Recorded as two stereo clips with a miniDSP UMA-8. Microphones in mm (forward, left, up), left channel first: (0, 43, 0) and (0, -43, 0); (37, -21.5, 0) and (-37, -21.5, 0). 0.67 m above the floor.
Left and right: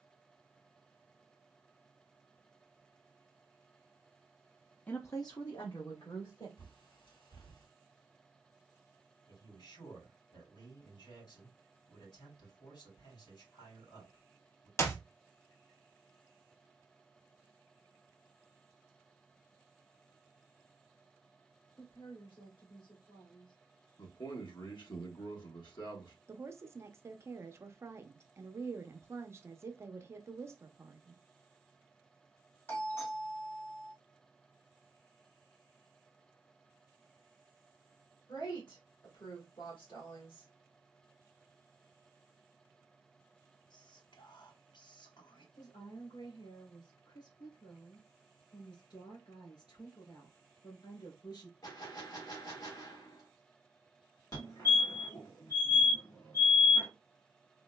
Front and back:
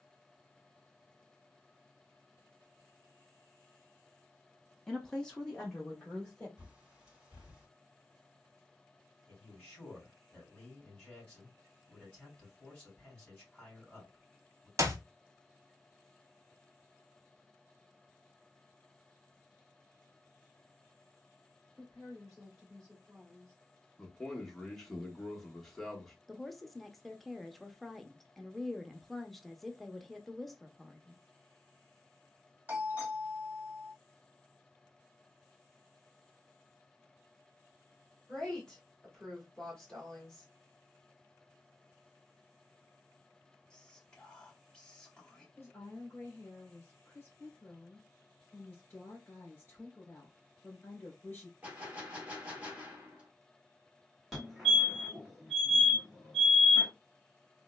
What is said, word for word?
In a place where the underwood grew thick. If he was sure that Lee and Jackson would attempt to force a passage higher up. Prepare yourself to be surprised. The point is reached in the growth of establishment. The horses next their carriage were frightened and reared and plunged as if they would hit the Whistler party. Great, approved Bob Stallings. Stop screaming. His iron gray hair was crisply curly, and his dark eyes twinkled out from under bushy.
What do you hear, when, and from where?
4.9 s a woman speaking: 75° left, 0.5 m; by 6.5 s 80° left, 1.8 m
6.6 s a bird: 105° left, 3 m
9.3 s a man speaking: 80° left, 3 m
14.8 s a clap: 145° left, 0.7 m
21.8 s a woman speaking: 95° left, 2 m
24.0 s a man speaking: 90° left, 1.2 m
26.3 s a woman speaking: 85° right, 0.6 m
32.7 s a doorbell: 135° left, 1.9 m
38.3 s a woman speaking: 80° left, 1.5 m
43.7 s whispering: 80° left, 1.0 m
45.6 s a woman speaking: 65° left, 2 m
51.6 s a gunshot: 115° left, 1.6 m
54.3 s a fire alarm: 90° left, 2 m